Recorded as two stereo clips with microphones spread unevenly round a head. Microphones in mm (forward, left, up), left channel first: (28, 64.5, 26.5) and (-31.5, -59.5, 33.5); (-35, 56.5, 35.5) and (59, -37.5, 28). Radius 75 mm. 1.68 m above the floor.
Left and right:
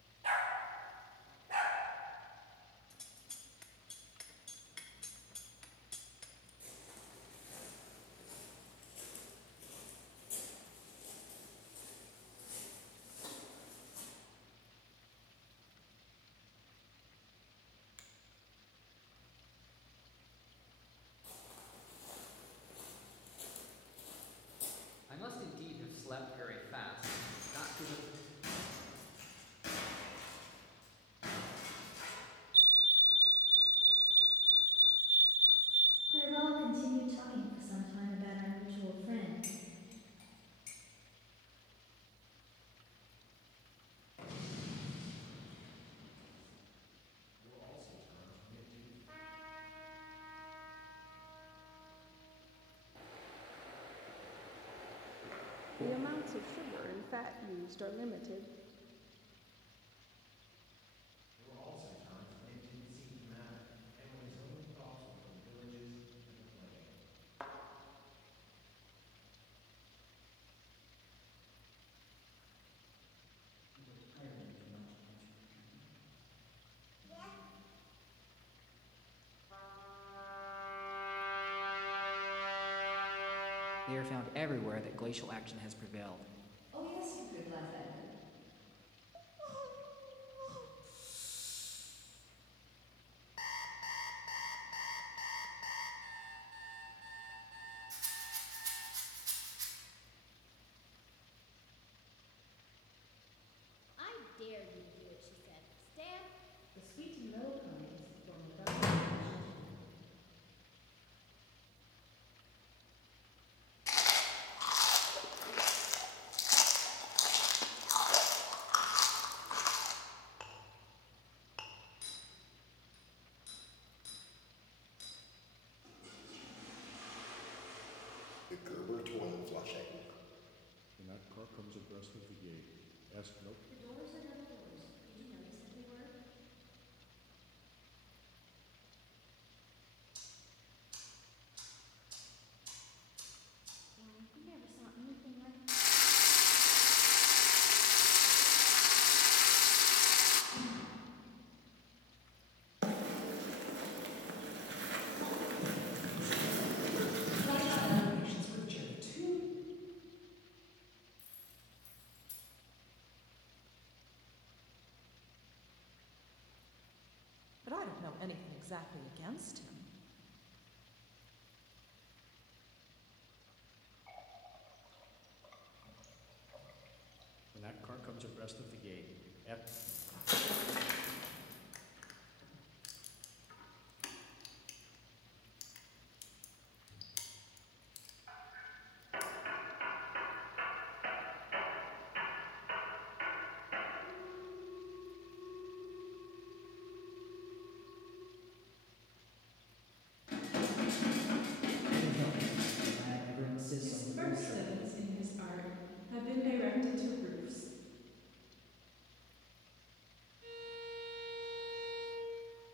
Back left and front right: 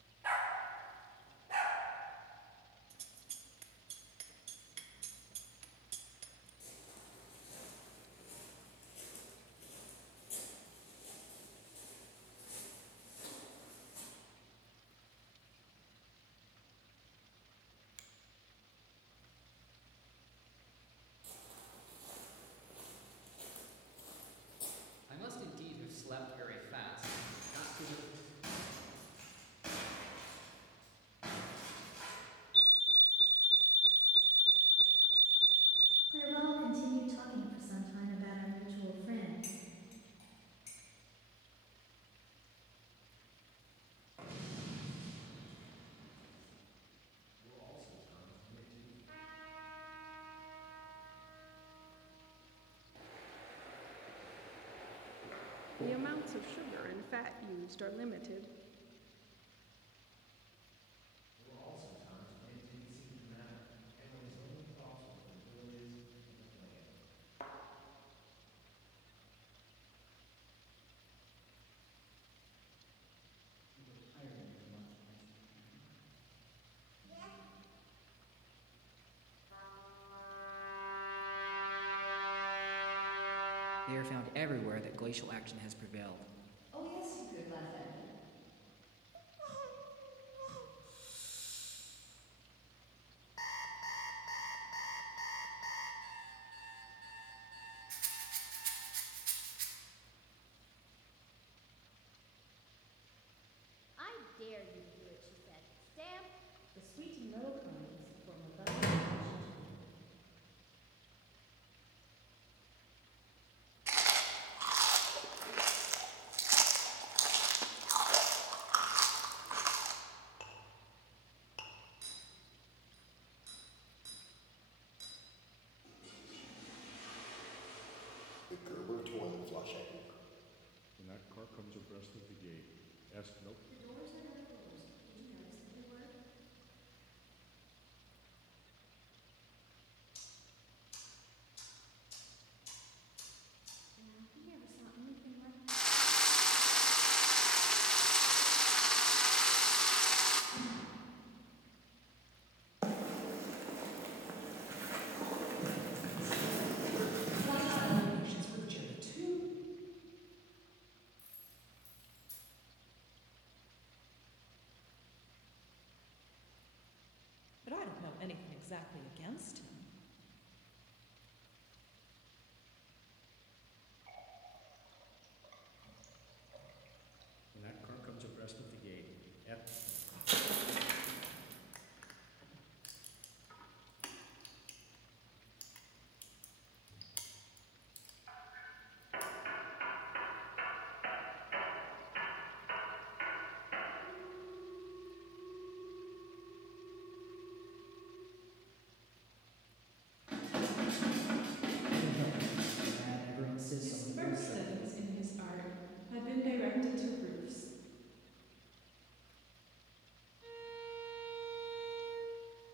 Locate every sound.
0.2 s a dog barking: 120° right, 1.4 m; by 1.8 s 85° right, 2.0 m
2.9 s scissors: 25° right, 0.8 m
6.6 s footsteps: 175° left, 1.9 m; by 14.1 s 90° left, 6 m
13.2 s tapping: 130° left, 1.8 m
18.0 s a finger snap: 45° right, 0.8 m
21.2 s footsteps: 15° right, 2 m; by 25.0 s 100° left, 2.5 m
25.1 s a man speaking: 15° right, 1.6 m
27.0 s breaking glass: 55° left, 5.5 m
32.5 s a fire alarm: 140° right, 1.7 m
36.1 s a woman speaking: 65° right, 1.3 m
39.4 s cutlery clinking: 95° left, 1.8 m
44.2 s an explosion: 30° left, 3.5 m
47.4 s a man speaking: 80° left, 4.5 m
49.1 s a trumpet: 40° right, 1.7 m
53.0 s footsteps: 90° right, 2.0 m; by 56.8 s 170° left, 2.5 m
55.8 s a woman speaking: 50° right, 0.6 m
61.4 s a man speaking: 170° left, 3 m
67.4 s a thud: 160° left, 1.5 m
73.8 s a man speaking: 70° left, 4.5 m
77.0 s a child speaking: 20° right, 0.8 m
79.5 s a trumpet: 130° left, 3.5 m
83.9 s a man speaking: 30° right, 0.6 m
86.7 s a woman speaking: 160° right, 4 m
89.2 s crying: 55° right, 0.6 m
90.8 s a hiss: 75° left, 1.4 m
93.4 s an alarm clock: 95° left, 1.0 m
96.0 s an alarm clock: 75° right, 2 m
97.9 s a rattle: 55° right, 1.4 m
104.0 s a woman speaking: 65° left, 0.6 m
106.8 s a woman speaking: 25° left, 1.2 m
108.7 s a door slam: 135° left, 1.2 m
113.9 s chewing: 15° left, 0.5 m
120.4 s a clink: 150° left, 0.8 m
122.0 s a clink: 25° left, 2.5 m
125.8 s a toilet flushing: straight behind, 2 m
128.5 s a toilet flushing: 90° left, 1.0 m
131.0 s a man speaking: 150° right, 0.6 m
133.7 s a woman speaking: 35° right, 3 m
140.2 s ticking: 175° right, 2.5 m
144.0 s a woman speaking: 30° right, 0.9 m
145.7 s a drill: 55° left, 0.5 m
150.5 s a whoosh: 60° left, 1.6 m
152.8 s a bird: 120° right, 1.1 m
157.4 s a woman speaking: 15° left, 4 m
161.2 s keys jangling: 70° left, 2.5 m
167.6 s a woman speaking: straight behind, 0.6 m
174.1 s a running tap: 25° right, 1.0 m
177.5 s a man speaking: 155° left, 1.1 m
179.7 s an explosion: 5° right, 0.9 m
181.7 s crushing: 55° left, 1.1 m
188.3 s hammering: 80° right, 2 m
194.0 s a ringtone: 35° left, 2 m
200.3 s dishes clattering: 35° left, 1.7 m
201.9 s a man speaking: 80° right, 1.0 m
203.8 s a woman speaking: 85° right, 2 m
210.4 s a violin: 125° right, 0.6 m